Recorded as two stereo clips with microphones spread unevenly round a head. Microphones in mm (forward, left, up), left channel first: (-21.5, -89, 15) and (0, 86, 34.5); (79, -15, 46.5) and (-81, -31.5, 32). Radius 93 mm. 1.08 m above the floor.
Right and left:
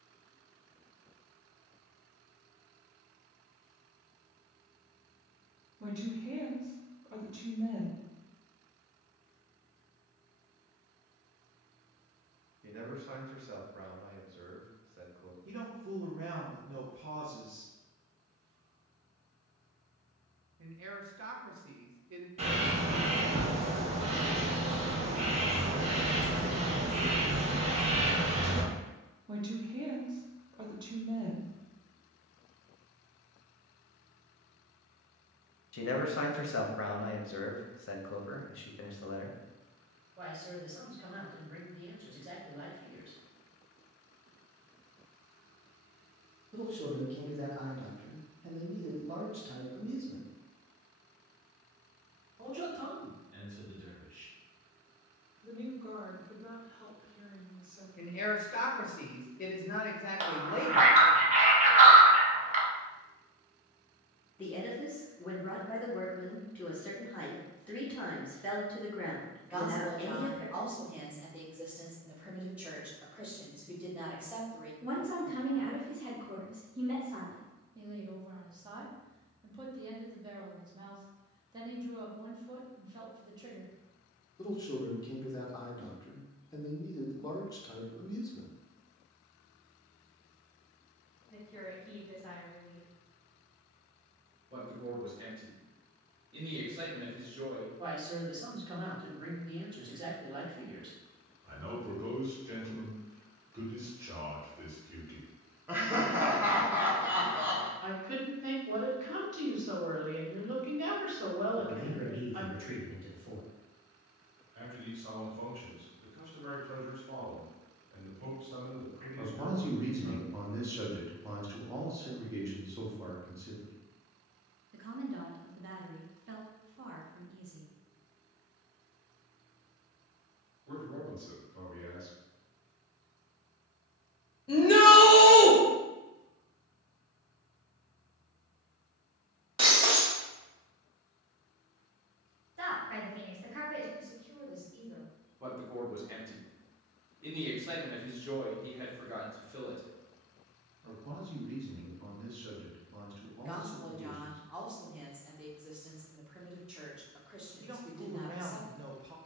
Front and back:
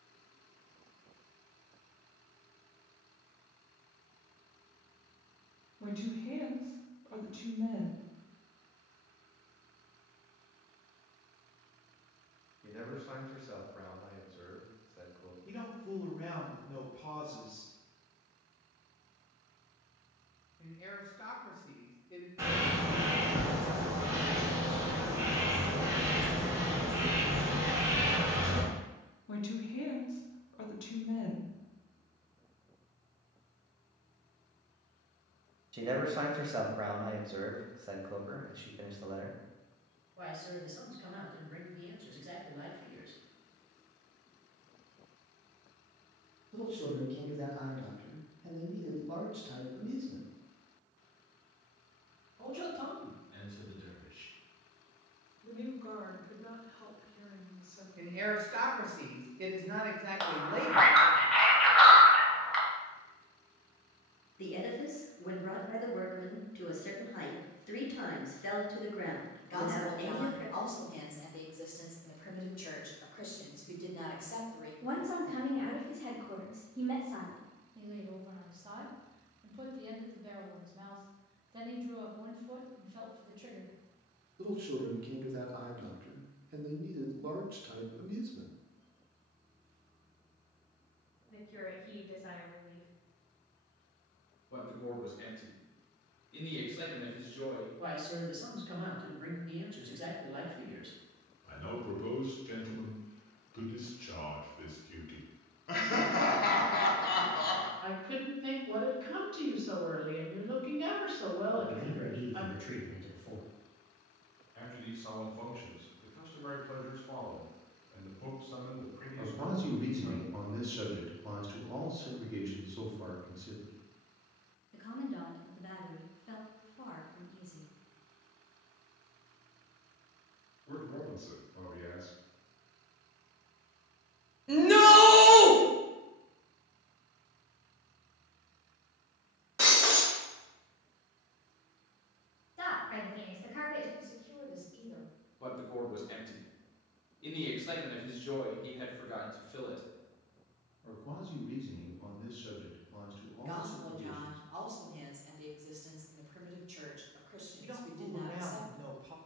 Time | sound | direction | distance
5.8 | a woman speaking | 60° left | 1.0 m
12.6 | a man speaking | 105° left | 0.7 m
15.4 | a man speaking | 90° left | 0.7 m
20.6 | a man speaking | 70° left | 0.5 m
22.4 | a bird | 130° left | 0.6 m
29.3 | a woman speaking | 15° left | 0.5 m
35.7 | a man speaking | 110° right | 0.6 m
40.2 | a man speaking | 140° left | 1.2 m
46.5 | a man speaking | 135° left | 1.4 m
52.4 | a man speaking | 130° left | 1.4 m
55.4 | a woman speaking | 15° left | 1.0 m
58.0 | a man speaking | 145° right | 0.8 m
60.2 | a man speaking | 100° left | 0.7 m
64.4 | a woman speaking | 15° right | 1.0 m
69.5 | a woman speaking | 5° right | 0.9 m
74.8 | a woman speaking | 125° left | 1.0 m
77.8 | a woman speaking | 145° left | 0.7 m
84.4 | a man speaking | 165° right | 0.7 m
91.3 | a woman speaking | 15° right | 0.9 m
94.5 | a man speaking | 20° left | 1.0 m
97.8 | a man speaking | 145° left | 1.0 m
101.4 | a man speaking | 10° left | 1.0 m
105.7 | laughter | straight ahead | 0.6 m
107.8 | a woman speaking | 130° left | 1.0 m
111.6 | a man speaking | 65° left | 1.4 m
114.5 | a man speaking | 60° left | 1.5 m
119.2 | a man speaking | 150° left | 0.7 m
124.7 | a woman speaking | 50° left | 0.6 m
130.7 | a man speaking | 55° left | 1.4 m
134.5 | a shout | 95° right | 0.8 m
139.6 | breaking glass | 115° left | 0.6 m
142.6 | a woman speaking | 55° left | 1.3 m
144.0 | a woman speaking | 70° left | 1.4 m
145.4 | a man speaking | 15° left | 0.7 m
150.8 | a man speaking | 60° left | 0.8 m
153.4 | a woman speaking | 170° left | 0.8 m
157.6 | a man speaking | 145° left | 0.5 m